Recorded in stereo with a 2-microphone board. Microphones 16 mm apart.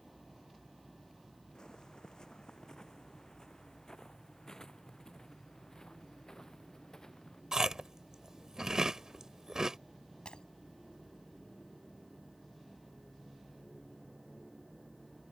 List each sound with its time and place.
1.6 s footsteps: 45° left (ahead or behind); by 7.4 s 35° left (ahead or behind)
7.5 s chewing: 40° right (ahead or behind)
10.2 s breaking glass: 75° left (ahead or behind)